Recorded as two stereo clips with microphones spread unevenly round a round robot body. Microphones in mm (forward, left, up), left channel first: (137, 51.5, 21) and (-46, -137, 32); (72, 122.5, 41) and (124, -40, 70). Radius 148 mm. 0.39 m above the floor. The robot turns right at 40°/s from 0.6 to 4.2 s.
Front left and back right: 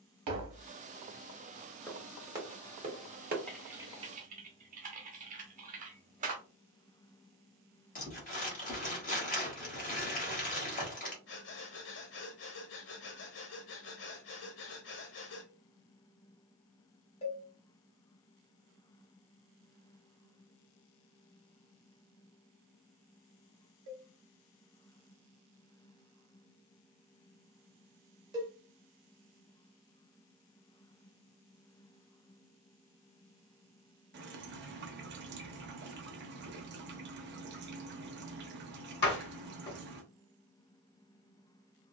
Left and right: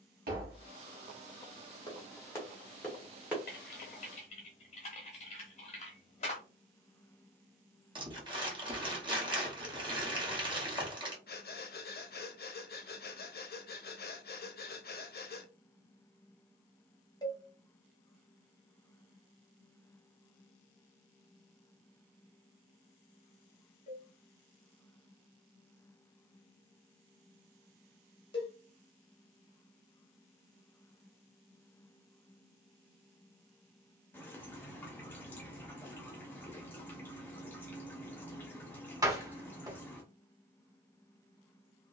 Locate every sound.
0.3 s tapping: 125° right, 0.9 m; by 0.7 s 120° right, 0.9 m
1.9 s a clap: 135° left, 1.2 m; by 3.4 s 165° right, 1.2 m
3.5 s typing on a keyboard: 130° left, 0.7 m; by 6.4 s 160° left, 0.7 m
8.0 s crumpling: 5° right, 1.6 m
11.3 s breathing: 90° left, 0.7 m
17.2 s a cowbell: 90° left, 1.1 m
23.9 s a cowbell: 175° left, 0.6 m
28.3 s a cowbell: 150° left, 0.8 m
34.1 s dripping: straight behind, 0.6 m
39.0 s a door slam: straight ahead, 1.7 m